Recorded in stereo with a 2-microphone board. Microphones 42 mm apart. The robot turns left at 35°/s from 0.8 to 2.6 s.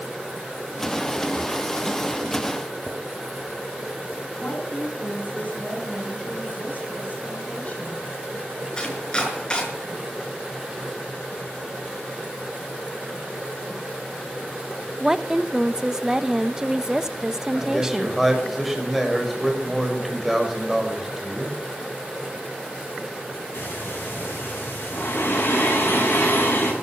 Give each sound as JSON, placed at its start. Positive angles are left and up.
{"t": 1.3, "sound": "a drawer", "side_deg": 60, "distance_m": 8.5}
{"t": 2.9, "sound": "a drawer", "side_deg": -20, "distance_m": 1.9}
{"t": 4.4, "sound": "a woman speaking", "side_deg": 50, "distance_m": 8.0}
{"t": 8.8, "sound": "chopping", "side_deg": 20, "distance_m": 5.0}
{"t": 15.0, "sound": "a woman speaking", "side_deg": -15, "distance_m": 0.8}
{"t": 17.5, "sound": "a man speaking", "side_deg": -5, "distance_m": 4.5}
{"t": 23.5, "sound": "breathing", "side_deg": 75, "distance_m": 7.5}